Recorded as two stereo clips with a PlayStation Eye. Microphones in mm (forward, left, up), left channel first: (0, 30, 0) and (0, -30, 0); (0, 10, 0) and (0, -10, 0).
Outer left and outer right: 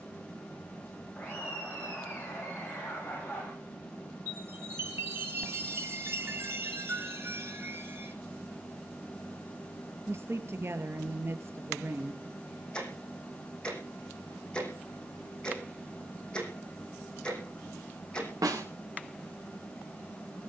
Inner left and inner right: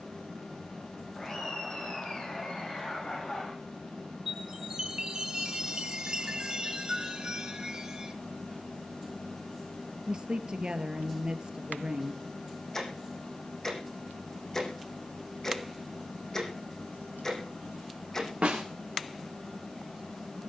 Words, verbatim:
We sleep together in the midst of the ring.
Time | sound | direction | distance
1.2 | laughter | 25° left (ahead or behind) | 8.5 m
4.3 | a chime | 40° right (ahead or behind) | 3 m
10.1 | a woman speaking | 45° right (ahead or behind) | 1.9 m
12.7 | ticking | 15° left (ahead or behind) | 4.5 m
18.4 | a snare drum | 80° right | 6 m